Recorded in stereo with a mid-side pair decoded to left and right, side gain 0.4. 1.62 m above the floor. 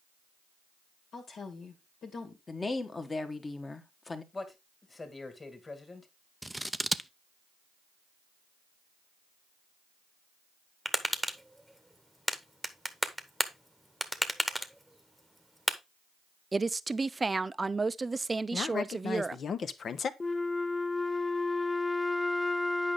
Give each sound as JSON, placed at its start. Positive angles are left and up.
{"t": 1.1, "sound": "a woman speaking", "azimuth_deg": 70, "distance_m": 2.5}
{"t": 2.5, "sound": "a woman speaking", "azimuth_deg": 30, "distance_m": 1.5}
{"t": 4.3, "sound": "a man speaking", "azimuth_deg": 25, "distance_m": 2.5}
{"t": 6.4, "sound": "scissors", "azimuth_deg": -5, "distance_m": 0.5}
{"t": 10.8, "sound": "tapping", "azimuth_deg": 0, "distance_m": 1.2}
{"t": 16.5, "sound": "a woman speaking", "azimuth_deg": -25, "distance_m": 0.6}
{"t": 18.5, "sound": "a woman speaking", "azimuth_deg": 55, "distance_m": 0.9}
{"t": 20.2, "sound": "a flute", "azimuth_deg": 25, "distance_m": 0.7}